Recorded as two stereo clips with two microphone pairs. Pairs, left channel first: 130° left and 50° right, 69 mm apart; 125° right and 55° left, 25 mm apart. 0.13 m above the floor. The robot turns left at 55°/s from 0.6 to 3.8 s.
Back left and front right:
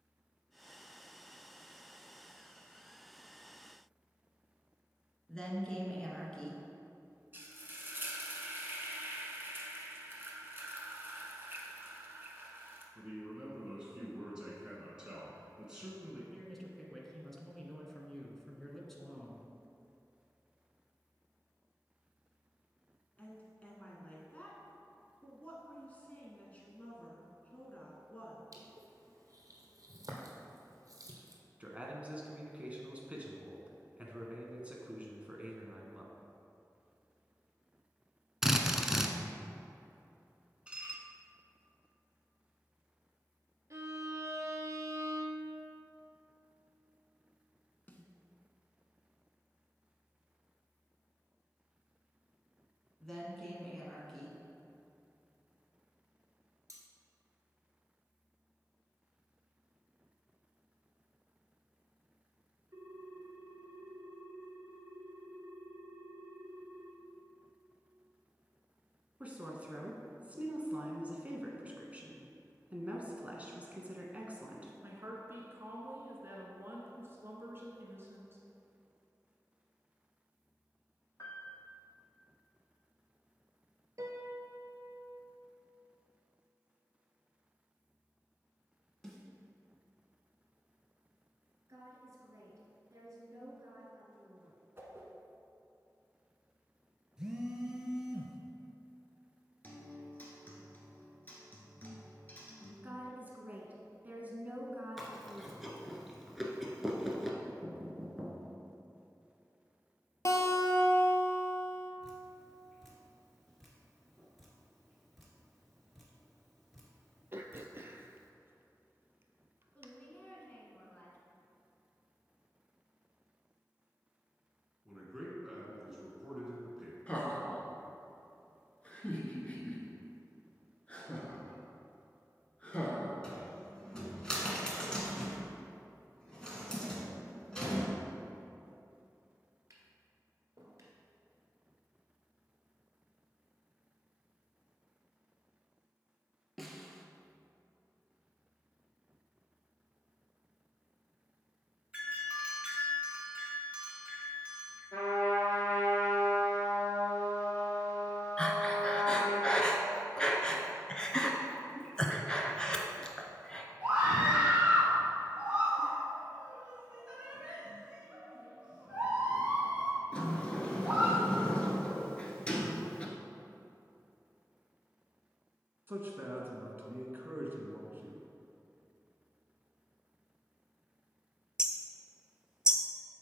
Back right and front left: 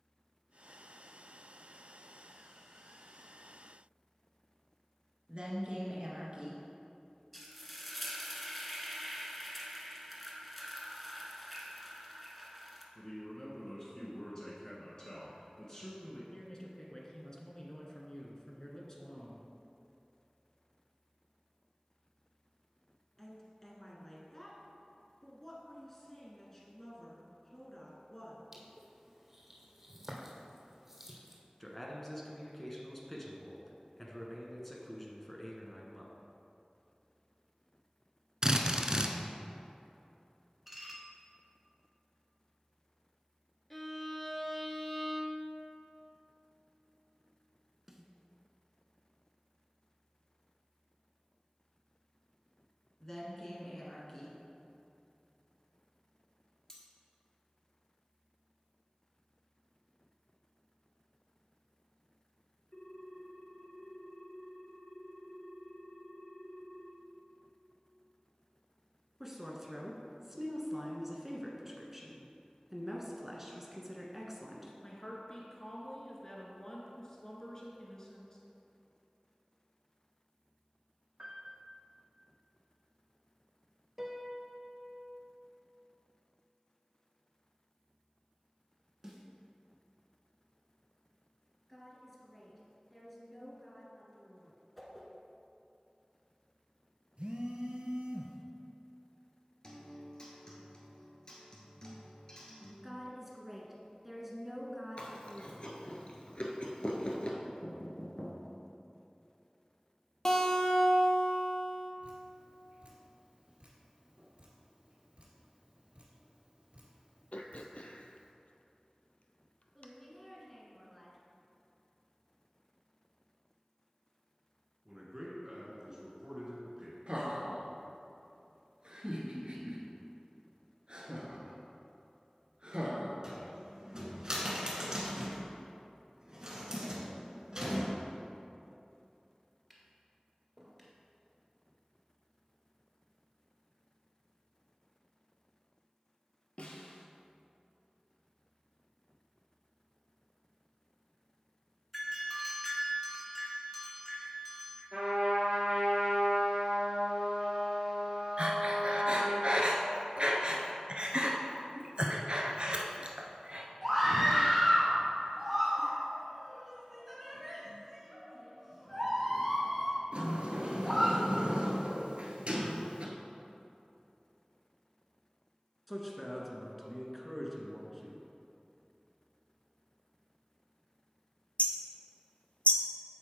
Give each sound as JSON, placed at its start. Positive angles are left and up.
{"t": 5.3, "sound": "a woman speaking", "azimuth_deg": 55, "distance_m": 1.4}
{"t": 7.3, "sound": "frying", "azimuth_deg": -35, "distance_m": 1.1}
{"t": 12.9, "sound": "a man speaking", "azimuth_deg": -115, "distance_m": 1.7}
{"t": 16.3, "sound": "a man speaking", "azimuth_deg": -150, "distance_m": 1.2}
{"t": 23.2, "sound": "a woman speaking", "azimuth_deg": 175, "distance_m": 1.3}
{"t": 28.5, "sound": "crushing", "azimuth_deg": -20, "distance_m": 1.3}
{"t": 31.6, "sound": "a man speaking", "azimuth_deg": -65, "distance_m": 1.0}
{"t": 38.4, "sound": "a drill", "azimuth_deg": 30, "distance_m": 0.6}
{"t": 40.7, "sound": "dishes clattering", "azimuth_deg": -10, "distance_m": 0.7}
{"t": 43.7, "sound": "a violin", "azimuth_deg": -45, "distance_m": 0.7}
{"t": 47.9, "sound": "a snare drum", "azimuth_deg": 120, "distance_m": 0.7}
{"t": 53.0, "sound": "a woman speaking", "azimuth_deg": -155, "distance_m": 1.5}
{"t": 56.7, "sound": "cutlery clinking", "azimuth_deg": -70, "distance_m": 1.5}
{"t": 62.7, "sound": "a ringtone", "azimuth_deg": -75, "distance_m": 1.0}
{"t": 69.2, "sound": "a woman speaking", "azimuth_deg": -10, "distance_m": 1.1}
{"t": 74.8, "sound": "a woman speaking", "azimuth_deg": -75, "distance_m": 1.3}
{"t": 81.2, "sound": "a piano", "azimuth_deg": 90, "distance_m": 1.6}
{"t": 84.0, "sound": "a piano", "azimuth_deg": -20, "distance_m": 0.8}
{"t": 89.0, "sound": "a snare drum", "azimuth_deg": 60, "distance_m": 1.7}
{"t": 91.7, "sound": "a woman speaking", "azimuth_deg": -40, "distance_m": 1.8}
{"t": 94.8, "sound": "a whoosh", "azimuth_deg": -45, "distance_m": 1.2}
{"t": 97.2, "sound": "a phone buzzing", "azimuth_deg": 30, "distance_m": 0.9}
{"t": 99.6, "sound": "a guitar", "azimuth_deg": -175, "distance_m": 1.6}
{"t": 102.8, "sound": "a woman speaking", "azimuth_deg": -20, "distance_m": 1.2}
{"t": 105.0, "sound": "chewing", "azimuth_deg": -140, "distance_m": 1.1}
{"t": 107.4, "sound": "knocking", "azimuth_deg": -130, "distance_m": 1.4}
{"t": 110.2, "sound": "a guitar", "azimuth_deg": 165, "distance_m": 0.9}
{"t": 112.0, "sound": "dripping", "azimuth_deg": 40, "distance_m": 1.8}
{"t": 117.3, "sound": "throat clearing", "azimuth_deg": -105, "distance_m": 0.5}
{"t": 119.8, "sound": "a woman speaking", "azimuth_deg": 165, "distance_m": 1.5}
{"t": 124.8, "sound": "a man speaking", "azimuth_deg": 25, "distance_m": 1.6}
{"t": 127.1, "sound": "laughter", "azimuth_deg": 65, "distance_m": 1.5}
{"t": 133.2, "sound": "a cupboard door", "azimuth_deg": 65, "distance_m": 1.9}
{"t": 139.7, "sound": "tapping", "azimuth_deg": -40, "distance_m": 1.6}
{"t": 146.6, "sound": "a snare drum", "azimuth_deg": -145, "distance_m": 0.9}
{"t": 151.9, "sound": "a doorbell", "azimuth_deg": -35, "distance_m": 1.5}
{"t": 154.9, "sound": "a trumpet", "azimuth_deg": 110, "distance_m": 2.5}
{"t": 158.4, "sound": "breathing", "azimuth_deg": 60, "distance_m": 0.8}
{"t": 163.8, "sound": "a scream", "azimuth_deg": -40, "distance_m": 1.3}
{"t": 170.1, "sound": "a sliding door", "azimuth_deg": 60, "distance_m": 1.0}
{"t": 175.9, "sound": "a man speaking", "azimuth_deg": -40, "distance_m": 1.1}
{"t": 181.6, "sound": "hammering", "azimuth_deg": -130, "distance_m": 0.6}